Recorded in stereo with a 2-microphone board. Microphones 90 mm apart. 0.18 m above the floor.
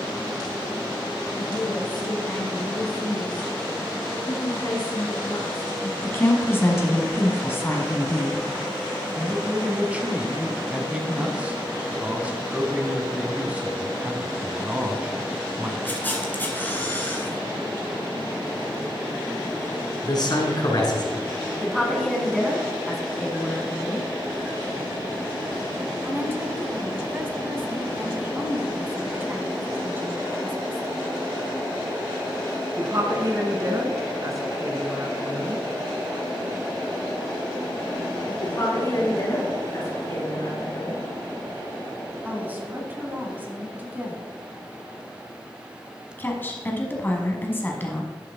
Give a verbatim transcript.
The camp presented a beautiful sight indeed. And over the tree, and big nuts, was opening the fingers of the African large mice. The sun caresses it. Did Papa eat any dinner? As a kid, we were eating. Did Papa eat any dinner? As a kid, we were eating. Did Papa eat any dinner? As a kid, we were eating. I will scrub her eyes and eat together. Ketch entered the parlor and sat down.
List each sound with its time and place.
1.4 s a woman speaking: 55° left (ahead or behind), 2.5 m
6.0 s a woman speaking: 25° left (ahead or behind), 1.3 m
9.2 s a man speaking: 15° right (ahead or behind), 1.0 m
15.8 s a camera shutter: 20° left (ahead or behind), 1.3 m
20.0 s a man speaking: 50° left (ahead or behind), 1.7 m
21.6 s a woman speaking: 5° left (ahead or behind), 1.4 m
26.0 s a woman speaking: 25° right (ahead or behind), 1.1 m
32.8 s a woman speaking: 35° right (ahead or behind), 1.4 m
38.4 s a woman speaking: 45° left (ahead or behind), 3.5 m
42.2 s a woman speaking: 20° right (ahead or behind), 1.4 m
46.2 s a woman speaking: 20° left (ahead or behind), 1.3 m